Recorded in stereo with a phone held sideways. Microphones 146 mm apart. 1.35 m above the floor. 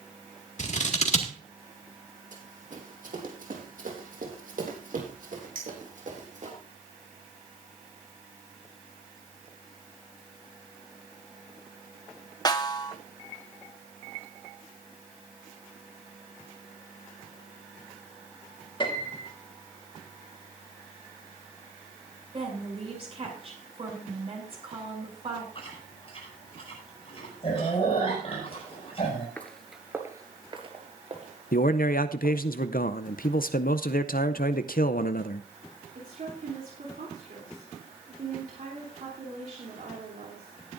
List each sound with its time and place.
0.6 s scissors: 50° left (ahead or behind), 1.8 m
2.3 s running footsteps: 60° right (ahead or behind), 3.5 m; by 6.5 s 55° right (ahead or behind), 4 m
5.5 s a clink: 80° right, 5 m
12.4 s a snare drum: 25° left (ahead or behind), 1.0 m
18.8 s a piano: 35° left (ahead or behind), 2.5 m
22.3 s a woman speaking: 45° right (ahead or behind), 6 m
25.6 s chewing: 40° left (ahead or behind), 5.5 m
29.4 s footsteps: 10° left (ahead or behind), 1.4 m; by 32.4 s 55° right (ahead or behind), 3 m
31.5 s a man speaking: 80° left, 0.5 m
36.0 s a woman speaking: 65° right (ahead or behind), 3 m